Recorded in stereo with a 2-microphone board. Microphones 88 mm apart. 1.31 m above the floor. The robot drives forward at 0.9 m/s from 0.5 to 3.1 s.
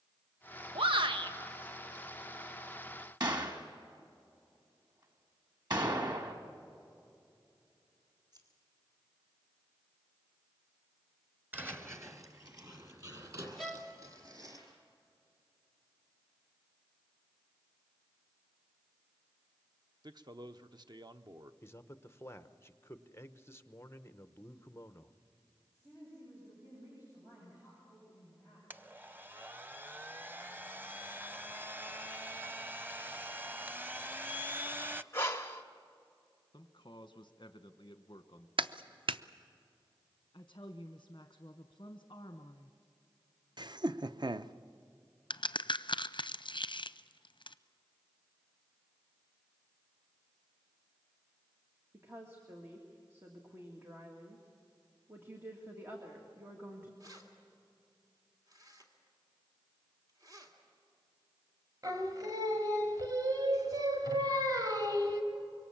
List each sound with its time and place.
0.8 s a shout: 80° right, 1.6 m; by 1.3 s 65° right (ahead or behind), 1.7 m
3.2 s a gunshot: 55° right (ahead or behind), 1.9 m
8.3 s scissors: 50° right (ahead or behind), 3.5 m
11.5 s footsteps: 20° right (ahead or behind), 1.3 m; by 14.6 s 45° right (ahead or behind), 4 m
13.6 s a violin: centre (ahead or behind), 2.5 m
20.0 s a man speaking: 55° right (ahead or behind), 0.9 m
21.6 s a man speaking: 30° left (ahead or behind), 0.9 m
25.7 s a woman speaking: 30° right (ahead or behind), 8.5 m
28.7 s a blender: 20° right (ahead or behind), 0.5 m
35.1 s breathing: 25° left (ahead or behind), 1.2 m
36.5 s a man speaking: 60° left (ahead or behind), 1.2 m
38.6 s a clap: 75° right (ahead or behind), 0.6 m
40.3 s a woman speaking: 55° left (ahead or behind), 1.0 m
43.6 s laughter: 55° right (ahead or behind), 0.6 m
45.3 s a crack: 65° left (ahead or behind), 0.5 m
51.9 s a woman speaking: 25° right (ahead or behind), 2 m
57.0 s keys jangling: 45° right (ahead or behind), 2.5 m
61.8 s singing: 45° right (ahead or behind), 2.0 m